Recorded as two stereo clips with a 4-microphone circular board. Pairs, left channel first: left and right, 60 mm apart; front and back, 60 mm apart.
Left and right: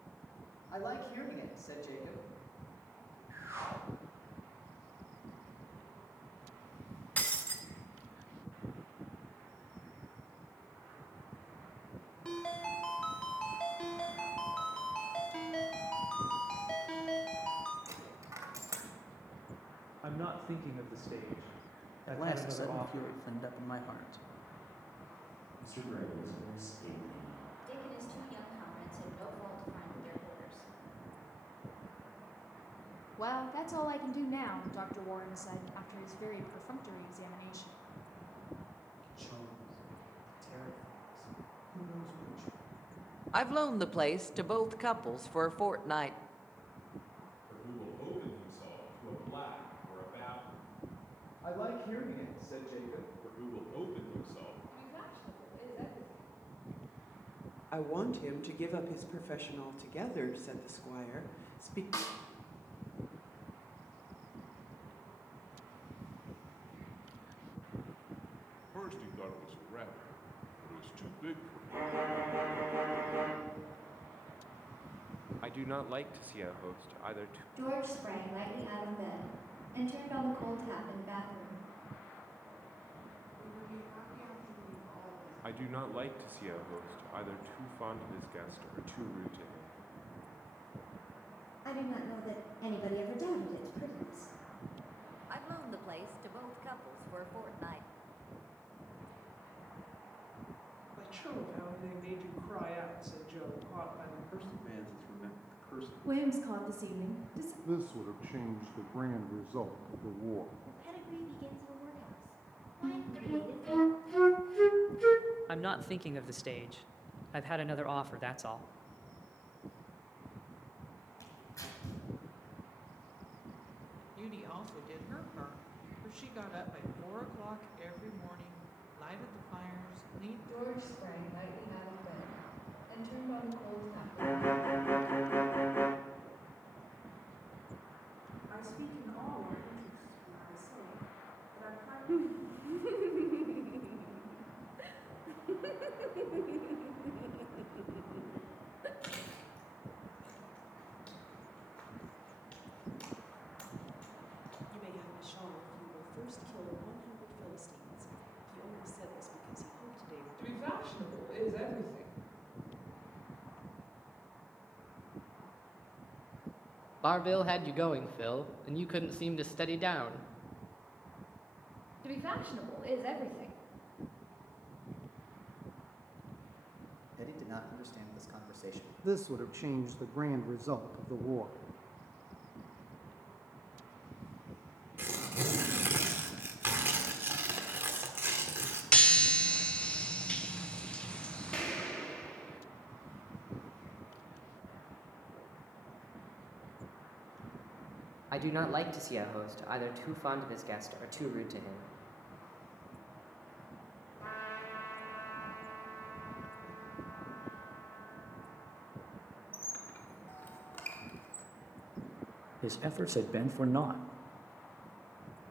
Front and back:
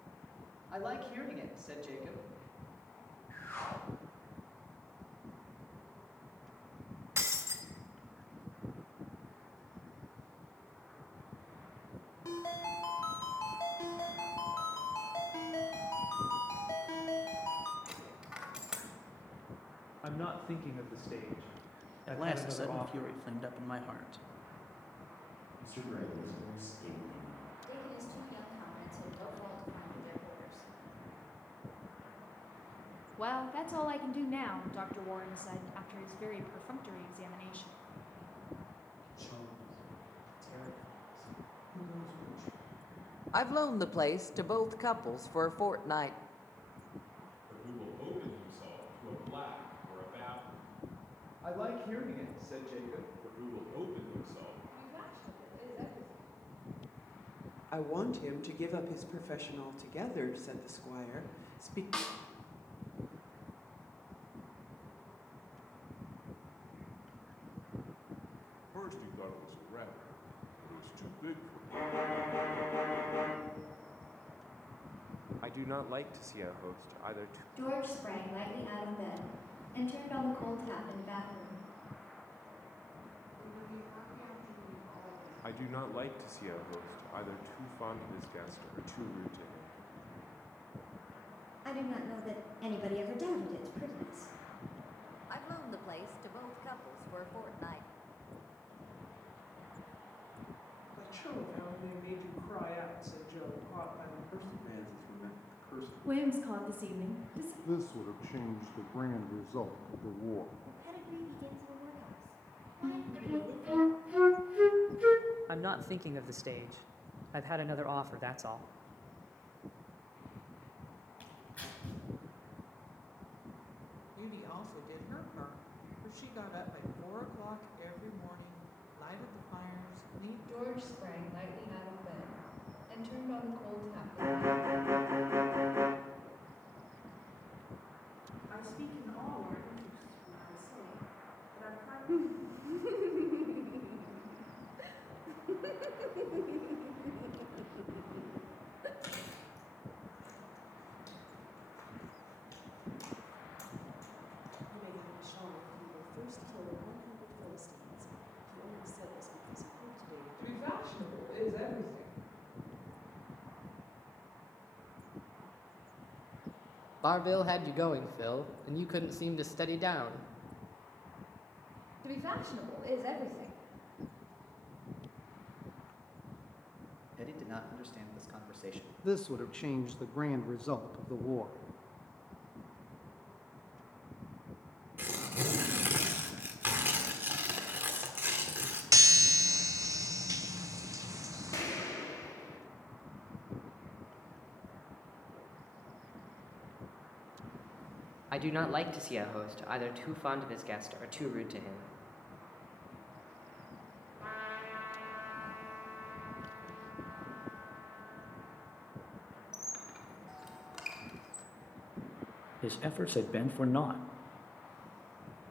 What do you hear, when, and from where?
0.7 s a woman speaking: 105° left, 3 m
3.3 s a whoosh: 45° right, 5 m
7.2 s breaking glass: 145° left, 1.4 m
12.2 s a ringtone: 15° left, 1.8 m
17.9 s a dropped coin: 100° right, 2 m
20.0 s a man speaking: 65° right, 1.0 m
22.1 s a man speaking: 100° left, 0.9 m
25.6 s a man speaking: 50° left, 4 m
27.7 s a woman speaking: 15° left, 4.5 m
33.2 s a woman speaking: 65° left, 0.8 m
39.0 s a man speaking: straight ahead, 6 m
43.3 s a woman speaking: 10° left, 0.5 m
47.5 s a man speaking: 125° left, 5 m
51.4 s a woman speaking: 90° left, 2.0 m
53.2 s a man speaking: 150° left, 1.3 m
54.7 s a woman speaking: 135° left, 4.5 m
57.7 s a woman speaking: 40° left, 1.3 m
61.9 s a snare drum: 80° left, 1.7 m
68.7 s a man speaking: 15° left, 1.3 m
71.7 s a violin: 35° right, 7.5 m
75.4 s a man speaking: 150° right, 0.6 m
77.6 s a woman speaking: 50° right, 3.5 m
83.4 s a woman speaking: 30° left, 6 m
85.4 s a man speaking: 35° right, 0.8 m
91.7 s a woman speaking: 95° left, 1.6 m
95.3 s a woman speaking: 40° right, 1.1 m
101.0 s a woman speaking: 15° right, 3 m
104.3 s a man speaking: 15° left, 2 m
106.1 s a woman speaking: 120° right, 2 m
107.7 s a man speaking: 30° right, 0.6 m
110.7 s a woman speaking: 160° right, 1.6 m
112.8 s a flute: 155° left, 1.0 m
115.5 s a man speaking: 175° left, 0.5 m
121.2 s tearing paper: 65° left, 6.5 m
124.2 s a woman speaking: 15° right, 1.4 m
130.5 s a woman speaking: 95° left, 7.5 m
134.2 s a violin: 140° left, 0.9 m
138.5 s a woman speaking: 55° right, 5 m
142.1 s laughter: 145° right, 1.2 m
149.0 s chewing: 20° left, 3 m
154.7 s a woman speaking: 175° right, 2.5 m
160.4 s a woman speaking: 5° left, 4.5 m
167.0 s a man speaking: 20° left, 0.7 m
172.0 s a woman speaking: 155° right, 1.8 m
177.2 s a man speaking: 110° right, 1.4 m
179.0 s a man speaking: 75° right, 0.5 m
185.0 s tearing paper: 135° right, 1.6 m
188.9 s a chime: 160° left, 0.7 m
191.5 s an explosion: 15° left, 2.5 m
198.3 s a man speaking: 105° right, 1.1 m
204.2 s a trumpet: 120° left, 3 m
209.5 s a squeak: 110° left, 1.1 m
212.6 s a man speaking: 60° right, 0.7 m